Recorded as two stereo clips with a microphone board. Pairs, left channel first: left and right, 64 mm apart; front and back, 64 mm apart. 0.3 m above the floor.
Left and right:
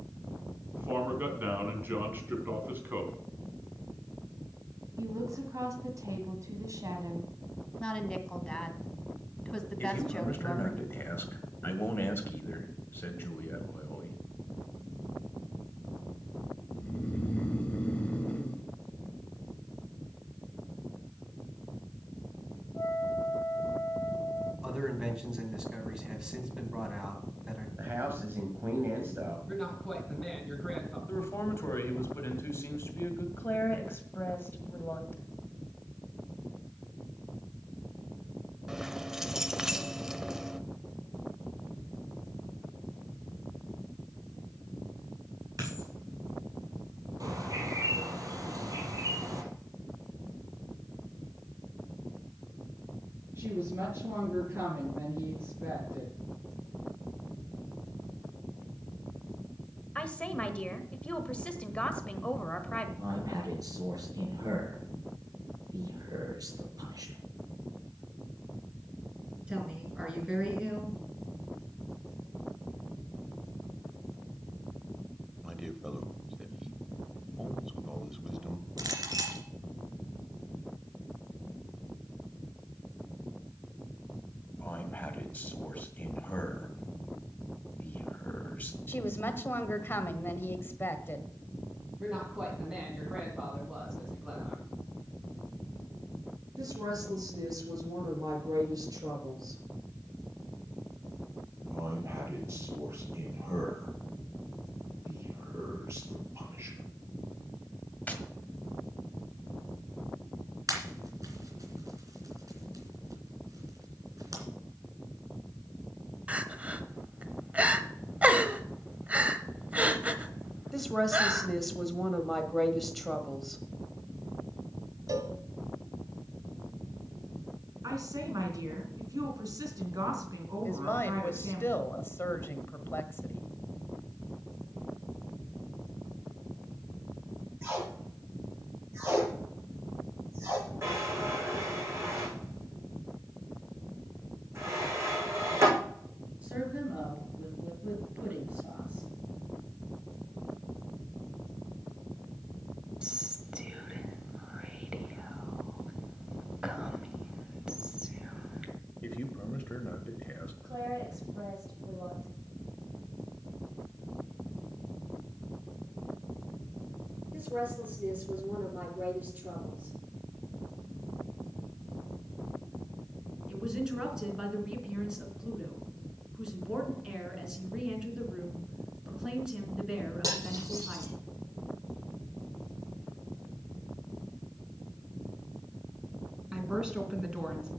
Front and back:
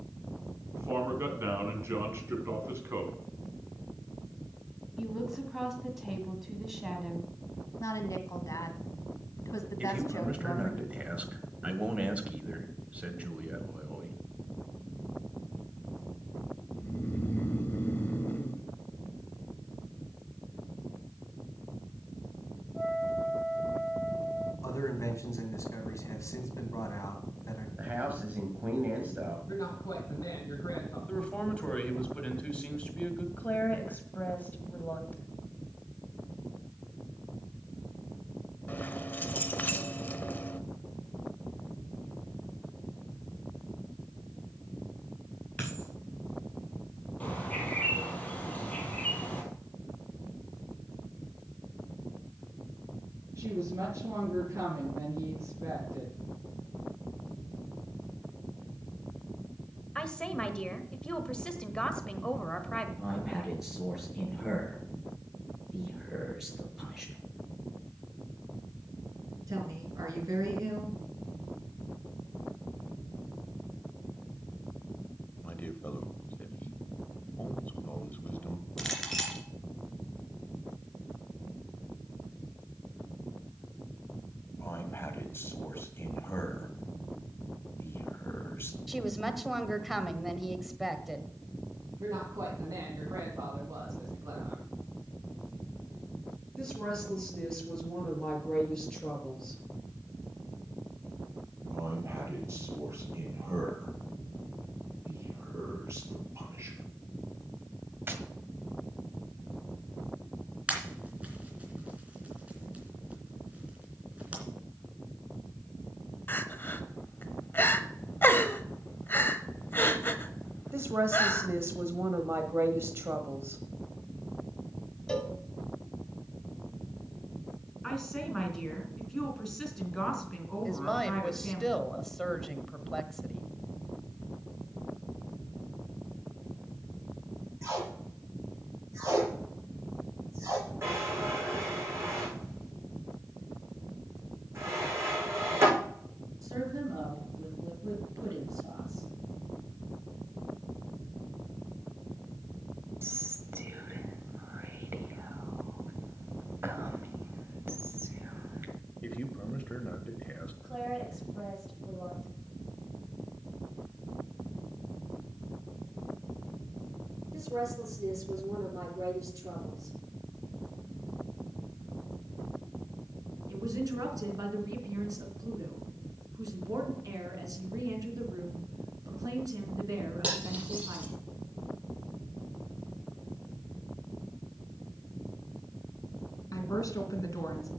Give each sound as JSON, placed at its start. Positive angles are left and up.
{"t": 0.8, "sound": "a man speaking", "azimuth_deg": -140, "distance_m": 3.0}
{"t": 5.0, "sound": "a woman speaking", "azimuth_deg": -95, "distance_m": 1.7}
{"t": 7.8, "sound": "a woman speaking", "azimuth_deg": 15, "distance_m": 1.8}
{"t": 9.8, "sound": "a man speaking", "azimuth_deg": 125, "distance_m": 1.9}
{"t": 16.8, "sound": "snoring", "azimuth_deg": 30, "distance_m": 0.7}
{"t": 22.8, "sound": "a flute", "azimuth_deg": 95, "distance_m": 0.6}
{"t": 24.6, "sound": "a man speaking", "azimuth_deg": -15, "distance_m": 2.5}
{"t": 27.8, "sound": "a man speaking", "azimuth_deg": -130, "distance_m": 1.8}
{"t": 29.5, "sound": "a man speaking", "azimuth_deg": 5, "distance_m": 3.5}
{"t": 31.1, "sound": "a man speaking", "azimuth_deg": 65, "distance_m": 2.0}
{"t": 33.4, "sound": "a woman speaking", "azimuth_deg": 50, "distance_m": 1.7}
{"t": 38.7, "sound": "keys jangling", "azimuth_deg": -20, "distance_m": 0.6}
{"t": 45.6, "sound": "a dropped coin", "azimuth_deg": -65, "distance_m": 5.0}
{"t": 47.2, "sound": "a bird", "azimuth_deg": -65, "distance_m": 2.5}
{"t": 53.4, "sound": "a woman speaking", "azimuth_deg": -145, "distance_m": 6.0}
{"t": 60.0, "sound": "a woman speaking", "azimuth_deg": 50, "distance_m": 1.3}
{"t": 63.0, "sound": "a man speaking", "azimuth_deg": -95, "distance_m": 6.0}
{"t": 69.5, "sound": "a woman speaking", "azimuth_deg": -165, "distance_m": 4.5}
{"t": 75.4, "sound": "a man speaking", "azimuth_deg": -15, "distance_m": 1.1}
{"t": 78.8, "sound": "a clink", "azimuth_deg": -85, "distance_m": 2.0}
{"t": 84.6, "sound": "a man speaking", "azimuth_deg": 30, "distance_m": 2.0}
{"t": 88.9, "sound": "a woman speaking", "azimuth_deg": 95, "distance_m": 1.3}
{"t": 92.0, "sound": "a man speaking", "azimuth_deg": -165, "distance_m": 2.5}
{"t": 96.6, "sound": "a woman speaking", "azimuth_deg": -80, "distance_m": 5.0}
{"t": 101.7, "sound": "a man speaking", "azimuth_deg": -135, "distance_m": 6.0}
{"t": 108.1, "sound": "tapping", "azimuth_deg": 145, "distance_m": 1.5}
{"t": 110.7, "sound": "a pop", "azimuth_deg": -115, "distance_m": 3.0}
{"t": 116.3, "sound": "crying", "azimuth_deg": -35, "distance_m": 0.9}
{"t": 120.7, "sound": "a woman speaking", "azimuth_deg": 175, "distance_m": 1.3}
{"t": 125.1, "sound": "a cowbell", "azimuth_deg": -80, "distance_m": 1.2}
{"t": 127.8, "sound": "a woman speaking", "azimuth_deg": -85, "distance_m": 3.5}
{"t": 130.6, "sound": "a woman speaking", "azimuth_deg": 80, "distance_m": 1.1}
{"t": 137.6, "sound": "tape being pulled", "azimuth_deg": -140, "distance_m": 6.5}
{"t": 140.8, "sound": "a drawer", "azimuth_deg": -135, "distance_m": 6.5}
{"t": 146.4, "sound": "a woman speaking", "azimuth_deg": -160, "distance_m": 6.0}
{"t": 153.0, "sound": "whispering", "azimuth_deg": -160, "distance_m": 1.9}
{"t": 159.0, "sound": "a man speaking", "azimuth_deg": 45, "distance_m": 1.0}
{"t": 160.6, "sound": "a woman speaking", "azimuth_deg": -85, "distance_m": 6.5}
{"t": 167.3, "sound": "a woman speaking", "azimuth_deg": -150, "distance_m": 6.0}
{"t": 173.5, "sound": "a woman speaking", "azimuth_deg": -170, "distance_m": 3.5}
{"t": 180.2, "sound": "cutlery clinking", "azimuth_deg": -115, "distance_m": 6.0}
{"t": 186.5, "sound": "a woman speaking", "azimuth_deg": -15, "distance_m": 3.0}